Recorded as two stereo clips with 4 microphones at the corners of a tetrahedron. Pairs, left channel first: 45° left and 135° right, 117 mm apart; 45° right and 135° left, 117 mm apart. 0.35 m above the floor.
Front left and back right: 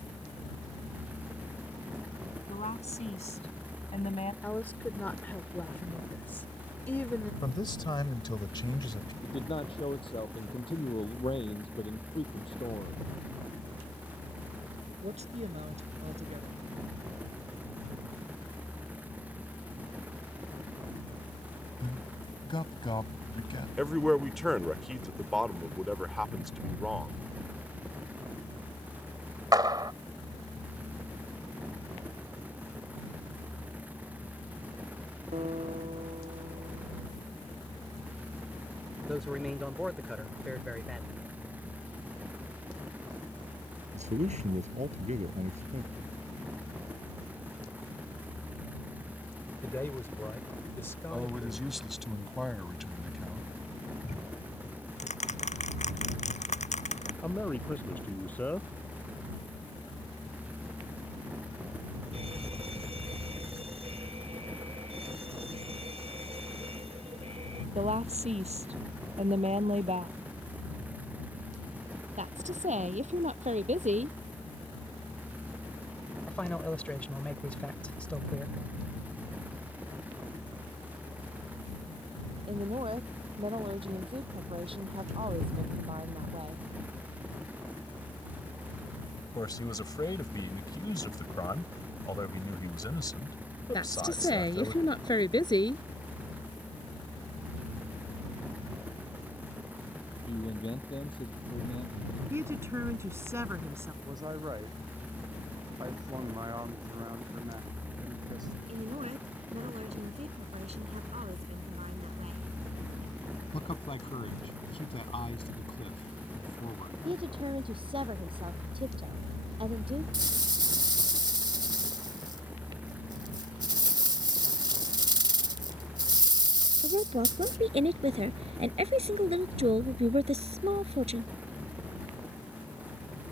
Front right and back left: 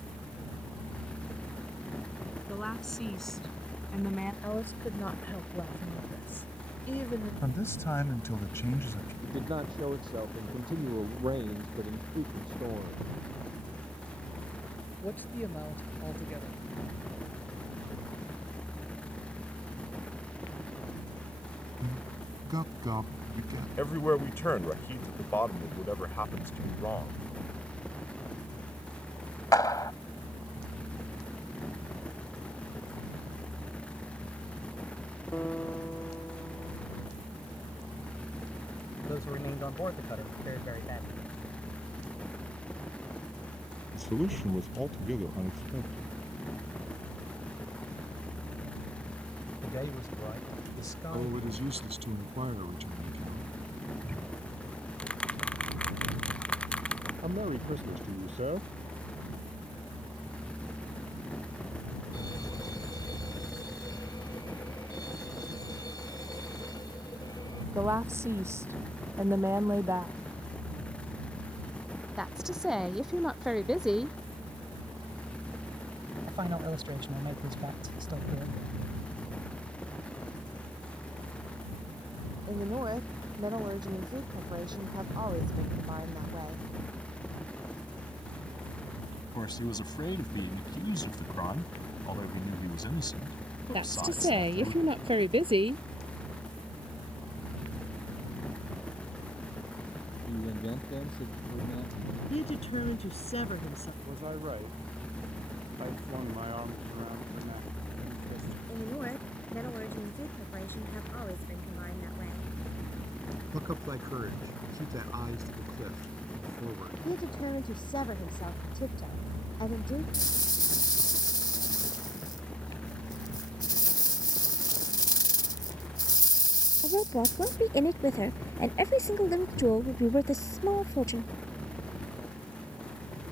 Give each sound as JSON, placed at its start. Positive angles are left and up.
{"t": 2.5, "sound": "a woman speaking", "azimuth_deg": 40}
{"t": 4.4, "sound": "a woman speaking", "azimuth_deg": -5}
{"t": 7.4, "sound": "a man speaking", "azimuth_deg": 15}
{"t": 9.2, "sound": "a man speaking", "azimuth_deg": 85}
{"t": 15.0, "sound": "a man speaking", "azimuth_deg": -120}
{"t": 21.8, "sound": "a man speaking", "azimuth_deg": 85}
{"t": 23.8, "sound": "a man speaking", "azimuth_deg": -55}
{"t": 29.5, "sound": "a clap", "azimuth_deg": -90}
{"t": 35.3, "sound": "a guitar", "azimuth_deg": -115}
{"t": 39.1, "sound": "a man speaking", "azimuth_deg": -50}
{"t": 43.9, "sound": "a man speaking", "azimuth_deg": -135}
{"t": 49.6, "sound": "a man speaking", "azimuth_deg": -10}
{"t": 51.1, "sound": "a man speaking", "azimuth_deg": 135}
{"t": 54.0, "sound": "ticking", "azimuth_deg": 35}
{"t": 57.2, "sound": "a man speaking", "azimuth_deg": 120}
{"t": 62.1, "sound": "an alarm", "azimuth_deg": -100}
{"t": 67.8, "sound": "a woman speaking", "azimuth_deg": -155}
{"t": 72.2, "sound": "a woman speaking", "azimuth_deg": -140}
{"t": 76.3, "sound": "a man speaking", "azimuth_deg": 120}
{"t": 82.5, "sound": "a woman speaking", "azimuth_deg": -175}
{"t": 89.3, "sound": "a man speaking", "azimuth_deg": -5}
{"t": 93.7, "sound": "a woman speaking", "azimuth_deg": 95}
{"t": 100.3, "sound": "a man speaking", "azimuth_deg": 0}
{"t": 102.3, "sound": "a woman speaking", "azimuth_deg": -70}
{"t": 104.0, "sound": "a man speaking", "azimuth_deg": 170}
{"t": 108.7, "sound": "a woman speaking", "azimuth_deg": -115}
{"t": 113.5, "sound": "a man speaking", "azimuth_deg": 75}
{"t": 117.0, "sound": "a woman speaking", "azimuth_deg": -95}
{"t": 120.1, "sound": "a rattle", "azimuth_deg": -90}
{"t": 126.8, "sound": "a woman speaking", "azimuth_deg": -110}